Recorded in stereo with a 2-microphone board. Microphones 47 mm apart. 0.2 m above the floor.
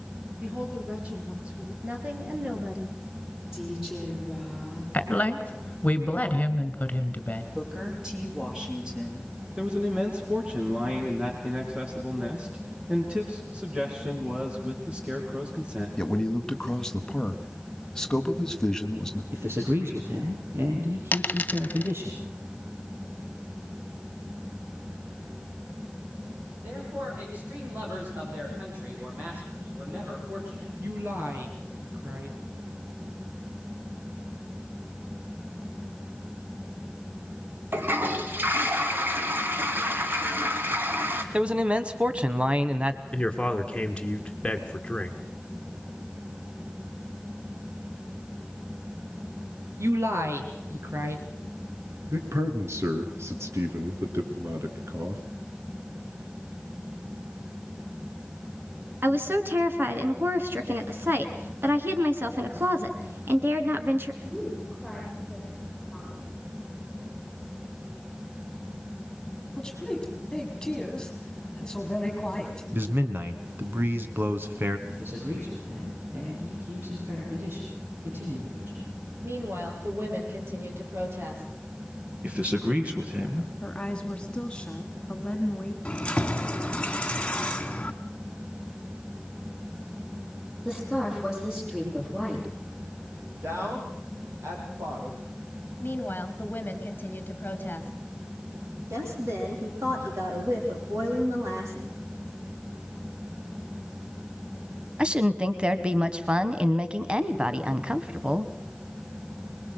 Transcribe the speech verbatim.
Behold the wretched ones who nothing and nobody. D J Rob. At length, we bled him and put him to bed. Booker T. Washington. There was an immense fortune lying in that inaccessible nest, and Tip's suggestion was, with the Scarecrow's consent. Yet when he looked across the park, the scope of his vision was not. If this agrees with him, and he keeps his fair condition. Therefore, extreme lovers of their country or masters were never fortunate. You lie, cried. There was an immense fortune lying in that. And your father came to you to beg for drink. You lie, he cried. Beg pardon, sir, said Stephen with a diplomatic cough. I was so terrified and horror-stricken at the sight that I hid myself in a closet and dared not venture. Such great big tears, and so very quiet. It is midnight. The breeze blows fair. This agrees with him, and he keeps his fair condition. Continue. Meanwhile, the women continued to protest. If this agrees with him. Her eyes were still shut, a leaden weight. The scarf was the streak of white. Down at the bottom. Meanwhile, the women continued to protest. Just then, he thought about a whiff of boiling molasses. I shouldn't think there'd be much fun in making anybody uncomfortable.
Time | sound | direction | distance
0.4 | a woman speaking | 25° right (ahead or behind) | 4.5 m
1.8 | a woman speaking | 25° right (ahead or behind) | 3.5 m
3.5 | a woman speaking | 10° right (ahead or behind) | 7.5 m
4.9 | a woman speaking | 30° left (ahead or behind) | 2 m
7.5 | a woman speaking | 15° right (ahead or behind) | 5 m
9.6 | a man speaking | 25° right (ahead or behind) | 3 m
16.0 | a man speaking | 15° left (ahead or behind) | 1.4 m
19.3 | a man speaking | 60° right (ahead or behind) | 4.5 m
21.1 | a dropped coin | 35° left (ahead or behind) | 0.6 m
26.6 | a man speaking | 35° right (ahead or behind) | 9 m
30.8 | a woman speaking | 40° right (ahead or behind) | 3 m
37.7 | a toilet flushing | 45° right (ahead or behind) | 1.9 m
41.3 | a man speaking | 20° right (ahead or behind) | 1.0 m
43.1 | a man speaking | 20° left (ahead or behind) | 2 m
49.8 | a woman speaking | 65° right (ahead or behind) | 3 m
52.1 | a man speaking | 65° right (ahead or behind) | 3 m
59.0 | a woman speaking | 45° right (ahead or behind) | 2 m
64.2 | a woman speaking | centre (ahead or behind) | 9 m
69.6 | a man speaking | 10° left (ahead or behind) | 5.5 m
72.7 | a man speaking | 45° right (ahead or behind) | 1.7 m
74.9 | a man speaking | 50° right (ahead or behind) | 8.5 m
79.2 | a woman speaking | 55° right (ahead or behind) | 6 m
82.2 | a man speaking | 25° right (ahead or behind) | 3.5 m
83.6 | a woman speaking | 20° left (ahead or behind) | 1.6 m
85.8 | keys jangling | 20° left (ahead or behind) | 1.5 m
90.7 | a woman speaking | 15° right (ahead or behind) | 6.5 m
93.4 | a man speaking | 70° right (ahead or behind) | 7.5 m
95.8 | a woman speaking | 35° left (ahead or behind) | 1.8 m
98.9 | a woman speaking | 75° right (ahead or behind) | 8.5 m
105.0 | a woman speaking | 20° right (ahead or behind) | 1.1 m